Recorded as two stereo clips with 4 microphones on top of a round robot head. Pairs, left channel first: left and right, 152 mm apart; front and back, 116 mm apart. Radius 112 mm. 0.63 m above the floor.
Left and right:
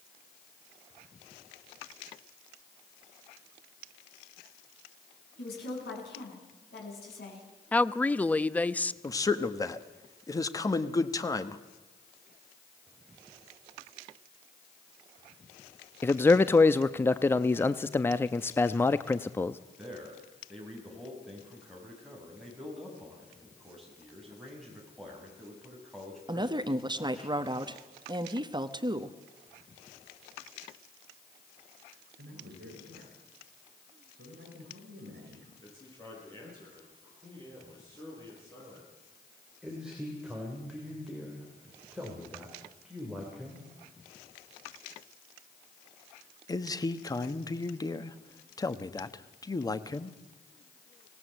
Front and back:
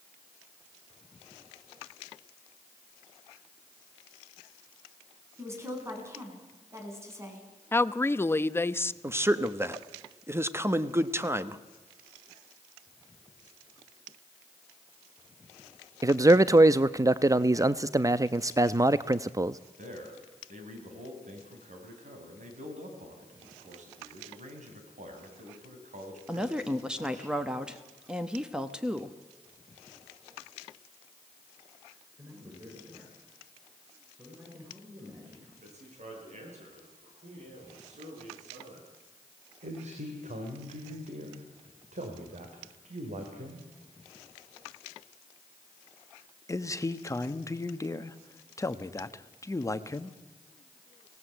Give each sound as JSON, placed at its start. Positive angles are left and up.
{"t": 5.4, "sound": "a woman speaking", "azimuth_deg": 115, "distance_m": 6.0}
{"t": 7.7, "sound": "a woman speaking", "azimuth_deg": 25, "distance_m": 0.7}
{"t": 9.0, "sound": "a man speaking", "azimuth_deg": 135, "distance_m": 1.2}
{"t": 16.0, "sound": "a man speaking", "azimuth_deg": 150, "distance_m": 0.6}
{"t": 19.8, "sound": "a man speaking", "azimuth_deg": 180, "distance_m": 5.0}
{"t": 26.3, "sound": "a woman speaking", "azimuth_deg": -105, "distance_m": 1.0}
{"t": 32.2, "sound": "a man speaking", "azimuth_deg": -110, "distance_m": 8.5}
{"t": 35.6, "sound": "a man speaking", "azimuth_deg": 165, "distance_m": 10.0}
{"t": 39.6, "sound": "a man speaking", "azimuth_deg": -175, "distance_m": 3.0}
{"t": 46.5, "sound": "a man speaking", "azimuth_deg": 40, "distance_m": 1.2}